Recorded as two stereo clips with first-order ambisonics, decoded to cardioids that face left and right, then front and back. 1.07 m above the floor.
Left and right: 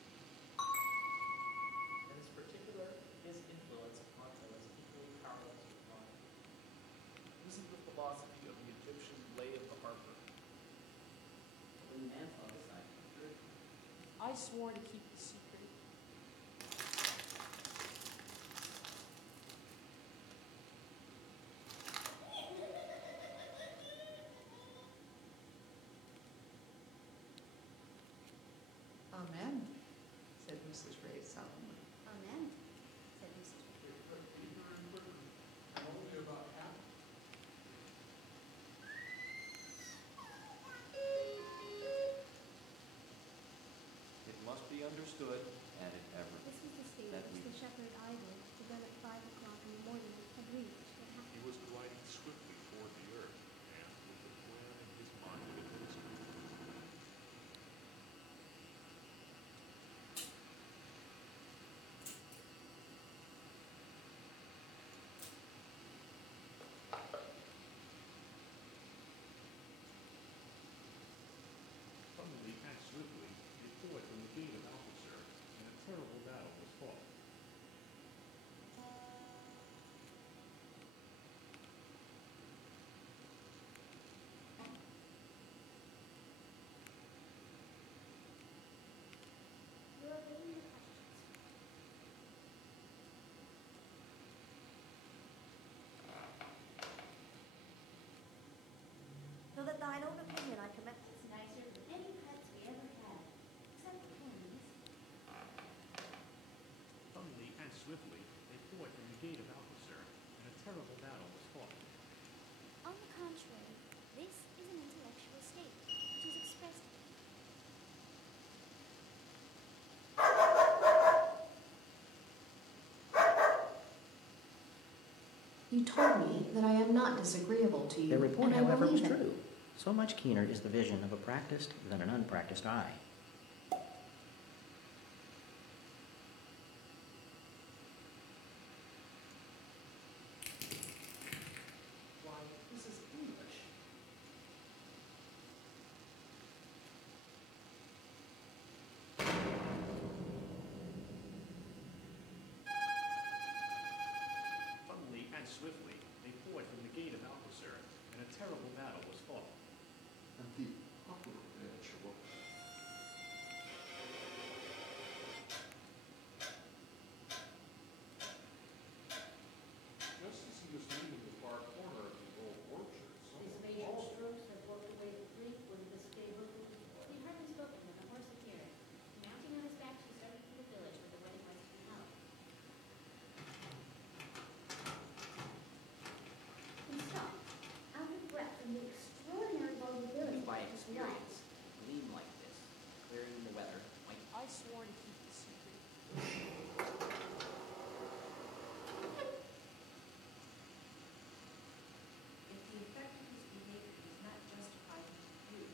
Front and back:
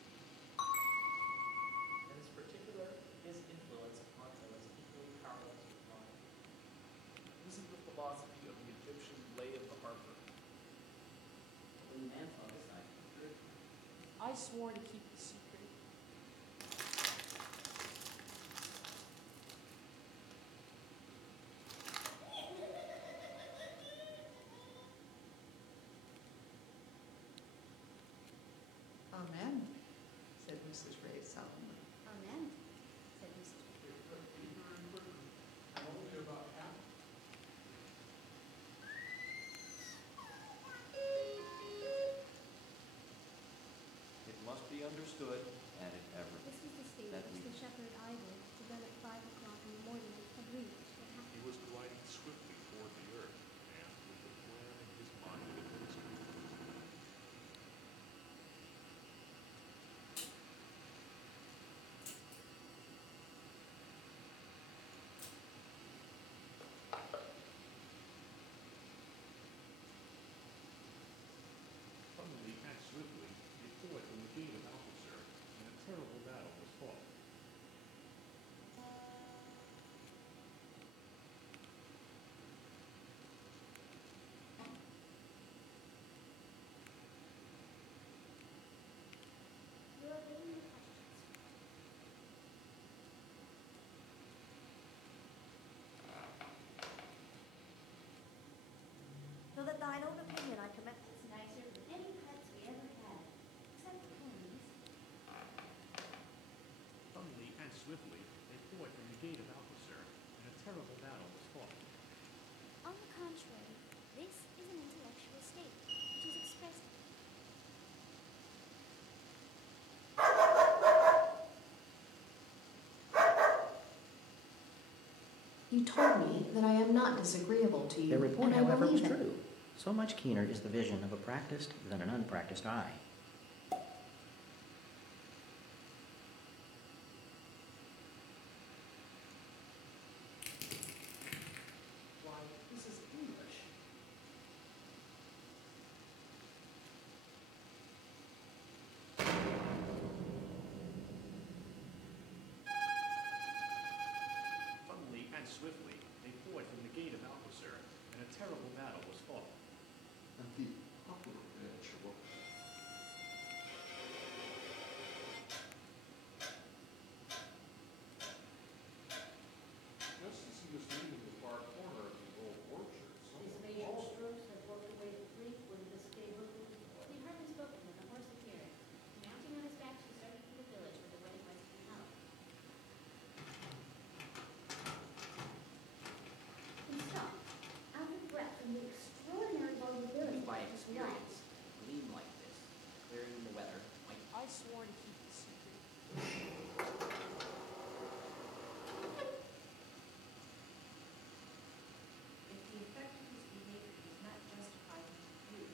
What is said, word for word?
In this particular, his influence upon them is equally powerless with mine. This is the philosophy of the Egyptian lay of the harper. When the man prophesied the truth, I swore to keep the secret. Amen, said Missus Ray solemnly. Amen, said Missus Ray. Very quickly. I'm only about half. It must be understood, added Everett. This was the stage which the shepherd idled to bed at five o'clock in the morning had reached. He was gliding swiftly toward the earth, and with the plan in his mind of administration. Suddenly and swiftly, it poured from the gate of Althusser, and a terrible battle was fought. You are reading the questions. So that thine own opinion I commend is nicer than any pets we ever had, except the ponies. Suddenly and swiftly, they poured from the gate of Althusser, and a terrible battle was fought. On the contrary, this is an intellectual state, which is expressed. You told me that I am not disagreeable to you. Their report, however, was true. So much keener is the vision of a practiced than an unpracticed eye. Why, this is English. Suddenly and swiftly, they poured from the gate of Althusser, and a terrible battle was fought. And the upper edge of just as he was leaving the far corner of the old orchard, his major strokes had walked away to sleep when the stable. We heard him spoken and the horse appeared. Mounting on his back, she started for the village where the wedding was to be held. He stopped, out of breath from the extraordinary vulnerability by experience. Gleam like this, clearing in the weather. Like I swore to keep the secret. If the effect of his behavior does not justify his view,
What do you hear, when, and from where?
0.6 s a bell: 30° left, 1.7 m
2.1 s a man speaking: 120° left, 2.5 m
7.4 s a man speaking: 90° right, 1.1 m
11.8 s a man speaking: 10° right, 5 m
14.2 s a woman speaking: 125° left, 1.0 m
16.6 s crumpling: 130° right, 0.8 m
22.2 s laughter: 60° left, 2 m
29.1 s a woman speaking: 10° right, 1.3 m
32.0 s a woman speaking: 125° right, 1.0 m
33.8 s a man speaking: 75° left, 3.5 m
35.8 s tapping: 90° left, 0.8 m
38.8 s singing: 5° right, 1.3 m
40.9 s a doorbell: 155° right, 2 m
44.3 s a man speaking: 75° right, 0.9 m
46.4 s a woman speaking: 90° right, 0.8 m
51.3 s a man speaking: 120° right, 1.0 m
55.3 s a gunshot: 170° right, 2.5 m
60.2 s a crack: 40° left, 4.5 m
66.6 s crushing: 15° left, 1.4 m
72.2 s a man speaking: 125° left, 0.8 m
78.8 s a guitar: 130° right, 1.0 m
84.6 s a snare drum: 20° left, 4 m
90.0 s a woman speaking: 40° left, 1.9 m
96.0 s a squeak: 50° left, 1.4 m
99.6 s a woman speaking: 35° right, 0.8 m
101.0 s a woman speaking: 55° left, 2.5 m
105.3 s a squeak: 20° right, 0.9 m
107.1 s a man speaking: 25° left, 0.7 m
112.8 s a woman speaking: 55° right, 0.5 m
115.9 s an alarm: 115° left, 1.7 m
120.2 s a dog barking: 130° left, 2.5 m
125.7 s a woman speaking: 30° right, 1.4 m
128.1 s a man speaking: 90° left, 0.7 m
133.7 s a pop: 80° right, 1.1 m
140.4 s crushing: 45° left, 1.3 m
142.2 s a man speaking: straight ahead, 2 m
149.2 s an explosion: 170° left, 1.2 m
152.7 s a violin: 150° right, 0.6 m
154.9 s a man speaking: 145° left, 1.3 m
160.4 s a man speaking: 10° right, 1.6 m
162.2 s a violin: 15° right, 4.5 m
165.5 s ticking: 55° left, 3.5 m
170.2 s a man speaking: 45° left, 1.4 m
173.4 s a man speaking: 80° left, 3 m
177.1 s a woman speaking: 100° left, 3 m
183.4 s a rattle: 30° left, 0.8 m
186.9 s a woman speaking: 155° right, 1.7 m
190.2 s a man speaking: 100° left, 1.1 m
194.3 s a woman speaking: 5° left, 0.7 m
196.1 s a sliding door: 85° right, 0.7 m
202.5 s a woman speaking: 110° left, 1.8 m